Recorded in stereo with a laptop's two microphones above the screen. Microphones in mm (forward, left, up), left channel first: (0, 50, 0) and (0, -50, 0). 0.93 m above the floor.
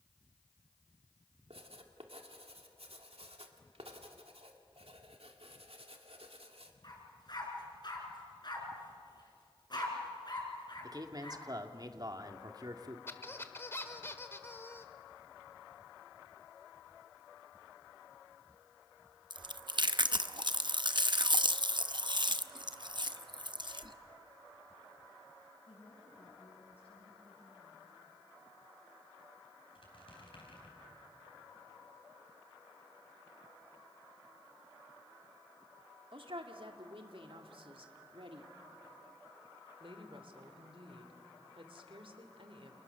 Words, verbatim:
The Caveman's Club made law and procured food. Ostrog is at the Windvane offices, ready. Lady Russell, indeed, but scarcely any of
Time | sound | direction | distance
1.5 | writing | 75° right (ahead or behind) | 2 m
6.8 | a dog barking | 45° left (ahead or behind) | 4.5 m
10.8 | a man speaking | 40° right (ahead or behind) | 2 m
13.1 | a squeak | 25° left (ahead or behind) | 1.2 m
19.3 | chewing | 50° right (ahead or behind) | 0.7 m
25.7 | a woman speaking | 85° left | 7.5 m
29.8 | a squeak | 60° left (ahead or behind) | 4.5 m
36.1 | a man speaking | 65° right (ahead or behind) | 2.5 m
39.8 | a woman speaking | 60° right (ahead or behind) | 2.5 m